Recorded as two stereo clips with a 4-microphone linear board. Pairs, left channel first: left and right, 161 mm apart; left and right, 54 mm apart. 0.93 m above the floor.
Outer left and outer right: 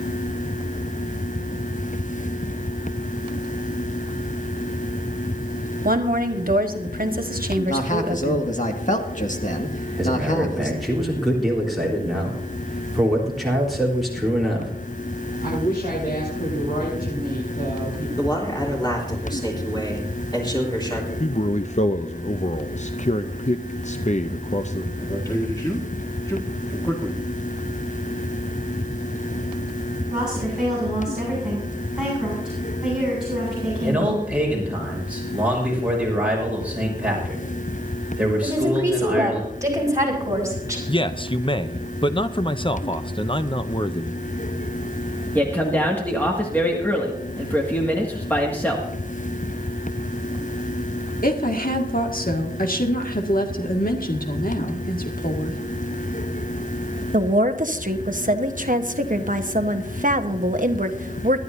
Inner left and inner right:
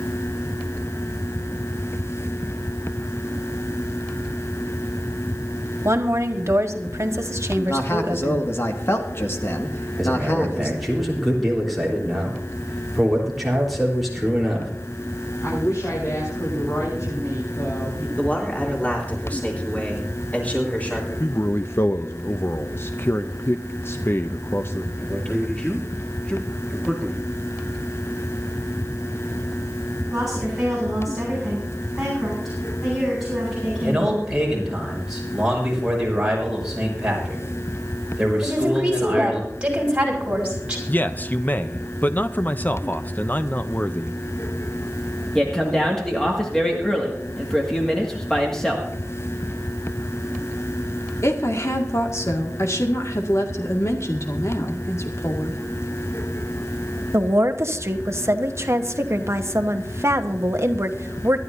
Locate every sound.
5.8 s a woman speaking: 65° right (ahead or behind), 1.6 m
7.7 s a man speaking: 50° left (ahead or behind), 1.8 m
10.0 s a man speaking: centre (ahead or behind), 3.5 m
15.4 s a woman speaking: 65° left (ahead or behind), 9 m
18.2 s a man speaking: 25° left (ahead or behind), 3.5 m
21.2 s a man speaking: 45° left (ahead or behind), 0.5 m
25.0 s a man speaking: 20° left (ahead or behind), 1.9 m
30.1 s a woman speaking: 5° right (ahead or behind), 7 m
33.8 s a man speaking: 10° right (ahead or behind), 6.5 m
38.4 s a woman speaking: 20° right (ahead or behind), 5.5 m
40.9 s a man speaking: 30° left (ahead or behind), 0.6 m
45.4 s a man speaking: 10° left (ahead or behind), 1.9 m
51.2 s a woman speaking: 60° left (ahead or behind), 2 m
57.1 s a woman speaking: 55° right (ahead or behind), 1.1 m